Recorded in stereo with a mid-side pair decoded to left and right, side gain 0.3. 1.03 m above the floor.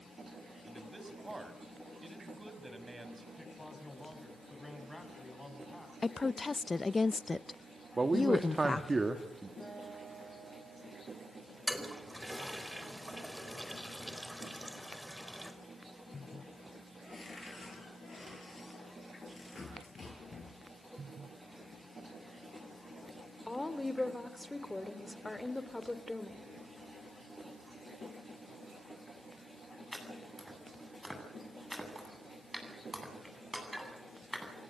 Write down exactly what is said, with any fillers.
And in this part, it is good that a man's pick claws no longer could run rapidly along the path. I protested against it. Well, we waste time fact. here. All LibriVox recordings are in the public domain.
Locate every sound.
0.7 s a man speaking: 25° right, 5.5 m
3.4 s a man speaking: 10° left, 8.5 m
6.0 s a woman speaking: 40° left, 0.5 m
8.0 s a man speaking: 30° right, 2 m
9.6 s a guitar: 35° right, 9 m
11.7 s a toilet flushing: 15° right, 4.5 m
17.0 s a cupboard door: 60° left, 7 m
23.5 s a woman speaking: 20° left, 3 m
29.9 s chopping: 20° right, 9 m